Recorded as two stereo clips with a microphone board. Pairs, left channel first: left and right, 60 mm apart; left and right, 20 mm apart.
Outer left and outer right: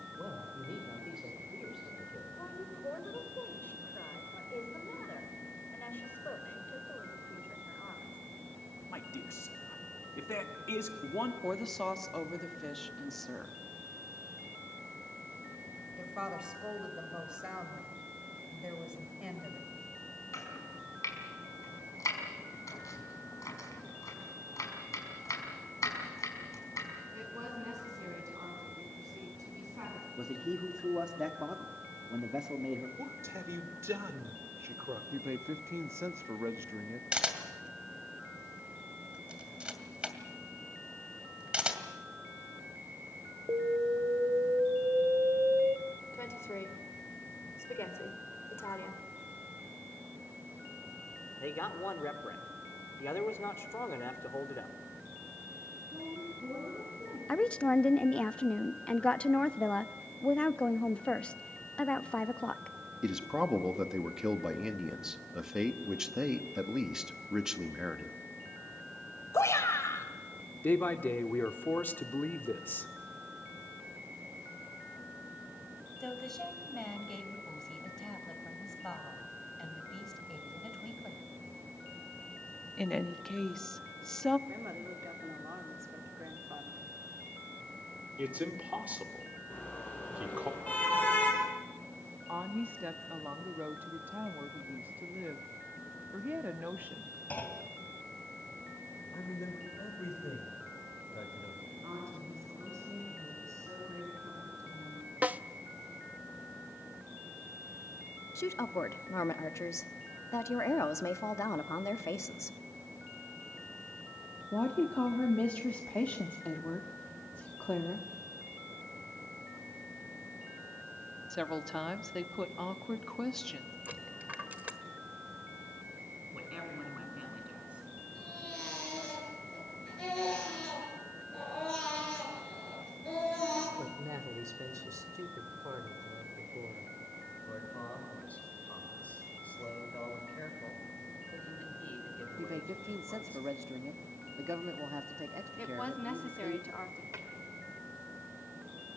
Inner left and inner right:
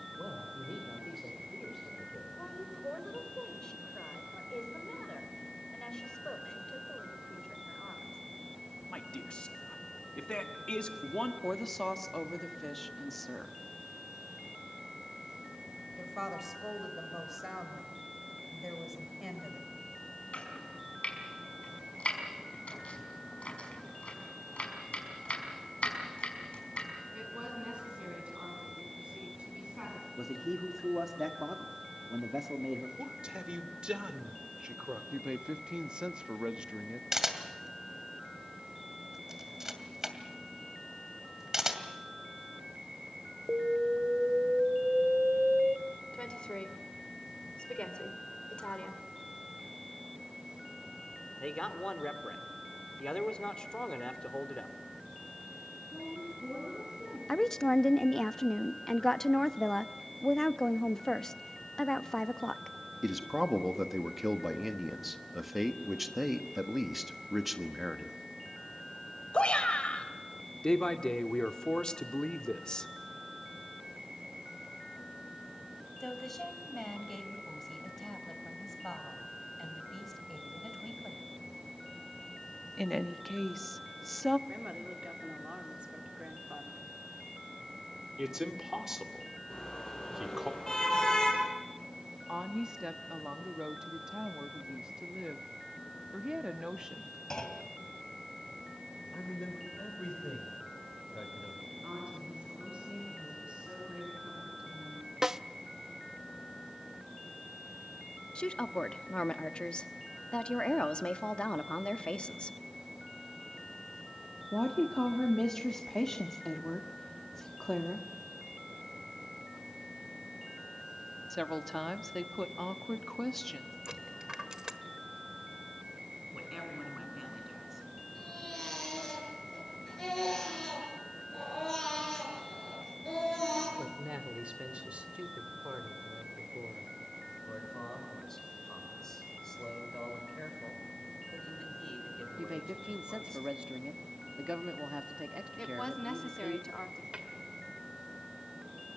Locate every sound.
0.2 s a man speaking: 5° right (ahead or behind), 3 m
2.4 s a woman speaking: 35° left (ahead or behind), 3.5 m
8.9 s a man speaking: 50° left (ahead or behind), 1.7 m
11.4 s a woman speaking: 5° left (ahead or behind), 1.5 m
16.0 s a woman speaking: 15° right (ahead or behind), 3 m
20.3 s chopping: 65° left (ahead or behind), 5 m
27.1 s a woman speaking: 65° right (ahead or behind), 7.5 m
30.2 s a man speaking: 15° right (ahead or behind), 1.2 m
33.0 s a man speaking: 50° right (ahead or behind), 1.8 m
35.1 s a man speaking: 50° right (ahead or behind), 0.7 m
37.1 s a camera shutter: 20° right (ahead or behind), 2 m
43.5 s an alarm: 60° right (ahead or behind), 0.8 m
46.1 s a woman speaking: 50° left (ahead or behind), 3 m
51.4 s a man speaking: 50° left (ahead or behind), 1.8 m
55.9 s a woman speaking: 60° right (ahead or behind), 7.5 m
57.3 s a woman speaking: 15° left (ahead or behind), 0.6 m
63.0 s a man speaking: 10° right (ahead or behind), 1.2 m
69.3 s a shout: 60° left (ahead or behind), 3 m
70.6 s a man speaking: 35° left (ahead or behind), 1.3 m
76.0 s a woman speaking: 10° left (ahead or behind), 3 m
82.8 s a woman speaking: 10° left (ahead or behind), 0.8 m
84.5 s a woman speaking: 60° right (ahead or behind), 2.0 m
88.2 s a man speaking: 25° right (ahead or behind), 2 m
89.5 s a car horn: 25° left (ahead or behind), 9.5 m
92.3 s a woman speaking: 35° right (ahead or behind), 0.9 m
97.3 s a clunk: 30° left (ahead or behind), 2 m
99.1 s a man speaking: 65° left (ahead or behind), 2.5 m
101.7 s a woman speaking: 60° right (ahead or behind), 7.5 m
105.2 s a snare drum: 30° right (ahead or behind), 0.6 m
108.3 s a woman speaking: 55° left (ahead or behind), 0.9 m
114.5 s a woman speaking: 30° left (ahead or behind), 1.2 m
121.3 s a woman speaking: 5° left (ahead or behind), 1.1 m
123.8 s a dropped coin: 30° right (ahead or behind), 1.1 m
126.3 s a woman speaking: 20° right (ahead or behind), 6.5 m
128.2 s a baby crying: 15° left (ahead or behind), 10 m
133.8 s a man speaking: 70° right (ahead or behind), 2 m
137.4 s a man speaking: 30° left (ahead or behind), 3.5 m
142.4 s a man speaking: 60° right (ahead or behind), 0.9 m
145.6 s a woman speaking: 25° left (ahead or behind), 1.4 m
147.1 s a cupboard door: 60° right (ahead or behind), 1.9 m